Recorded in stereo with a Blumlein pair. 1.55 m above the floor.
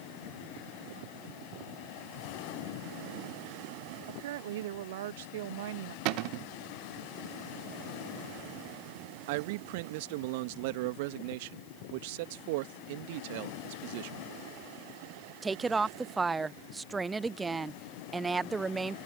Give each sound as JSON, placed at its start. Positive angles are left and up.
{"t": 4.1, "sound": "a woman speaking", "azimuth_deg": -55}
{"t": 6.0, "sound": "a cupboard door", "azimuth_deg": -40}
{"t": 9.3, "sound": "a man speaking", "azimuth_deg": -50}
{"t": 15.4, "sound": "a woman speaking", "azimuth_deg": -15}